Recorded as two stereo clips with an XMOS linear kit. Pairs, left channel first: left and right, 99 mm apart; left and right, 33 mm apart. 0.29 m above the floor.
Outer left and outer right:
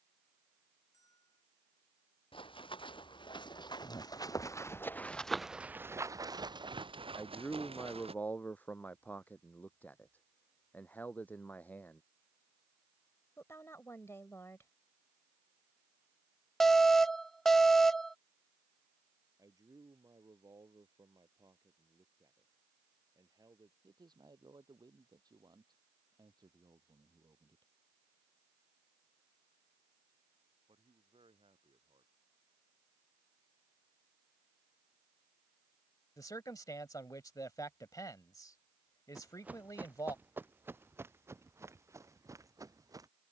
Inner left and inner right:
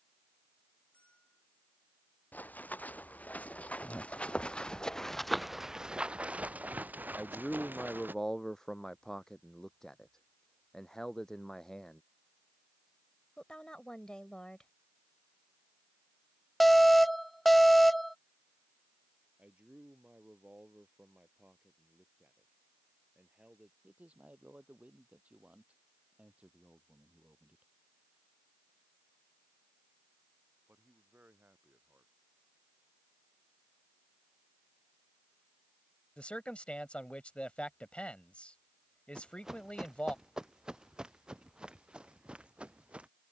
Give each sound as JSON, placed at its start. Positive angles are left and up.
{"t": 0.9, "sound": "a bell", "side_deg": 35}
{"t": 2.3, "sound": "running footsteps", "side_deg": 60}
{"t": 7.2, "sound": "a man speaking", "side_deg": 15}
{"t": 13.4, "sound": "a woman speaking", "side_deg": 25}
{"t": 16.6, "sound": "an alarm", "side_deg": 5}
{"t": 19.4, "sound": "a man speaking", "side_deg": -35}
{"t": 23.8, "sound": "a man speaking", "side_deg": -40}
{"t": 30.7, "sound": "a man speaking", "side_deg": -65}
{"t": 36.2, "sound": "a man speaking", "side_deg": 35}
{"t": 39.1, "sound": "running footsteps", "side_deg": -15}